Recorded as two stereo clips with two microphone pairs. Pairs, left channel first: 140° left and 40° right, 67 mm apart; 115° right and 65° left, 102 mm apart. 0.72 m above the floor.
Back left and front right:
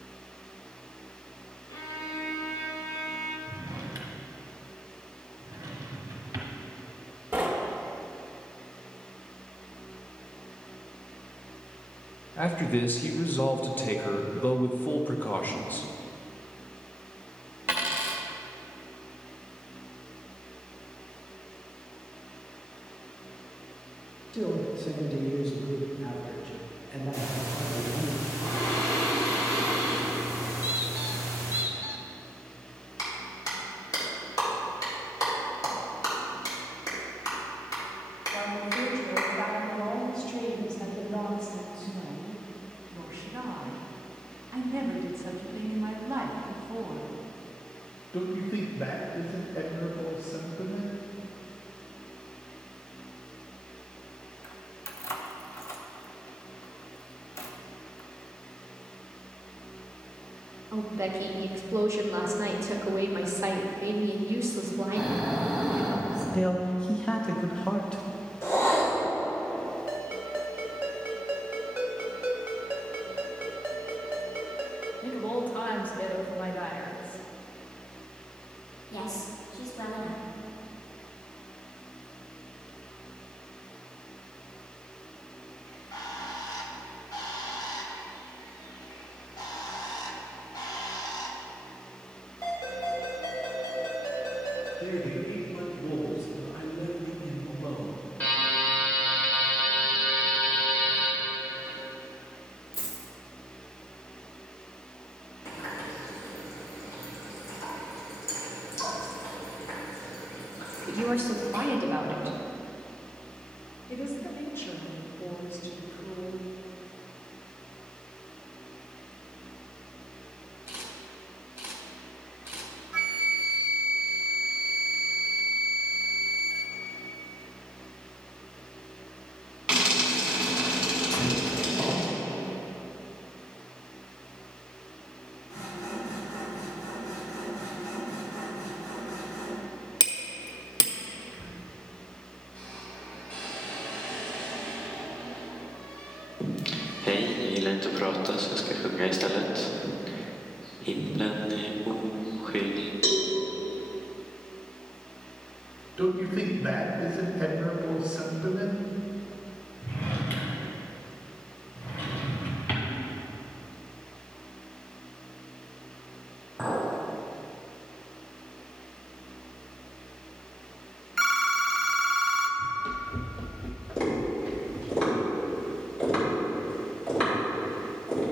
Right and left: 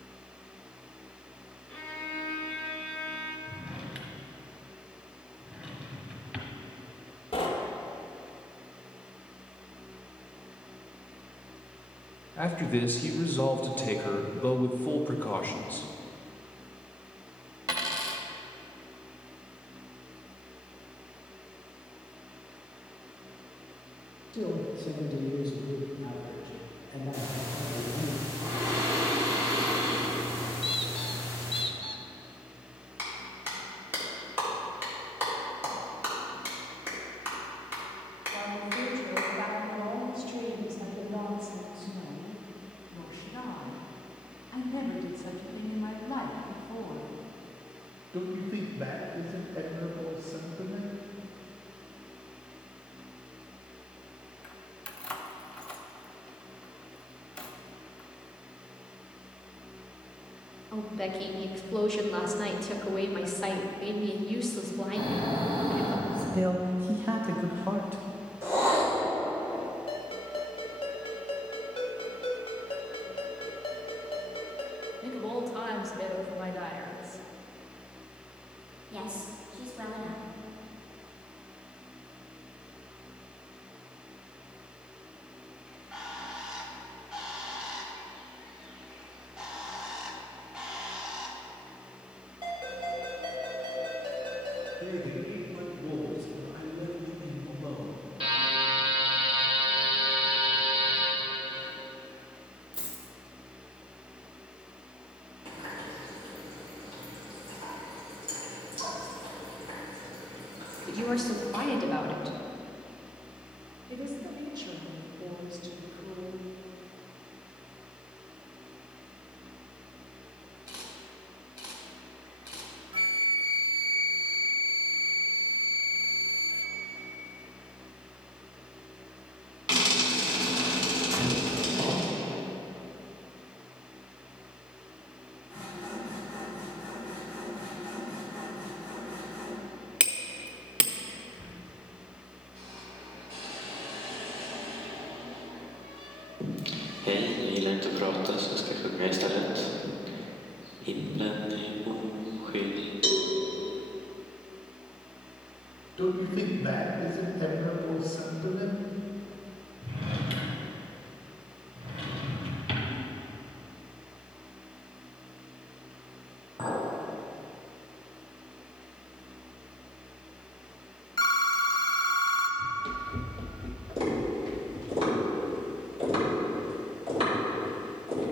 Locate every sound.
1.7 s a violin: 165° left, 0.9 m
3.5 s a drawer: 15° right, 1.1 m
7.3 s knocking: 100° right, 0.9 m
12.4 s a man speaking: straight behind, 0.6 m
17.7 s a dropped coin: 15° left, 0.8 m
24.3 s a man speaking: 140° right, 1.5 m
27.1 s breathing: 120° left, 1.9 m
30.6 s a squeak: 95° right, 0.5 m
33.0 s a clap: 130° left, 1.8 m
38.3 s a woman speaking: 60° left, 2 m
41.9 s a woman speaking: 70° right, 1.1 m
48.1 s a man speaking: 115° left, 0.6 m
54.4 s keys jangling: 170° left, 0.7 m
60.7 s a woman speaking: 30° right, 0.9 m
65.0 s snoring: 40° left, 1.9 m
66.3 s a man speaking: 85° left, 0.5 m
68.4 s a whoosh: 120° left, 1.4 m
69.9 s a ringtone: 100° right, 1.1 m
75.0 s a woman speaking: 155° left, 0.9 m
78.9 s a woman speaking: 140° left, 0.9 m
85.7 s a bird: 150° left, 0.9 m
92.4 s a ringtone: 105° left, 2.5 m
94.8 s a man speaking: 115° left, 1.7 m
98.2 s a buzzer: 80° left, 2.5 m
102.7 s a dropped coin: 145° left, 1.3 m
105.5 s a running tap: 95° left, 2.5 m
110.9 s a woman speaking: 30° right, 1.0 m
113.9 s a woman speaking: 95° left, 1.2 m
120.7 s a camera shutter: 15° left, 1.6 m
122.9 s a flute: 35° left, 0.5 m
129.7 s frying: 30° left, 2.0 m
131.1 s a gunshot: 125° left, 0.6 m
135.5 s sawing: 140° left, 2 m
140.0 s hammering: 145° left, 0.5 m
141.3 s a squeak: 70° left, 1.3 m
146.4 s singing: 55° left, 0.7 m
153.0 s a cowbell: 95° left, 2 m
156.0 s a man speaking: 105° right, 1.4 m
159.8 s a drawer: 80° left, 1.6 m
166.6 s a clink: 35° left, 2.5 m
171.2 s a phone ringing: 130° right, 0.5 m
172.6 s running footsteps: 85° left, 1.4 m; by 174.9 s 15° left, 2.5 m
174.0 s tapping: 70° left, 2.5 m